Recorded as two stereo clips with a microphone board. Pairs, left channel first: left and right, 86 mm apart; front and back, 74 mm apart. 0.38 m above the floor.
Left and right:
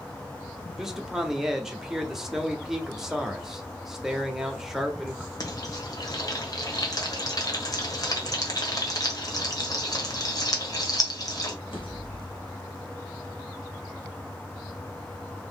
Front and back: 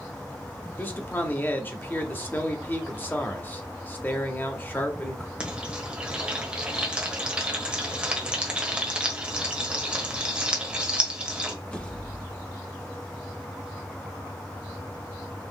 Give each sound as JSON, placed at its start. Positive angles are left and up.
{"t": 0.8, "sound": "a man speaking", "azimuth_deg": -10, "distance_m": 0.9}
{"t": 5.4, "sound": "frying", "azimuth_deg": 110, "distance_m": 1.1}
{"t": 11.7, "sound": "a pop", "azimuth_deg": 75, "distance_m": 1.3}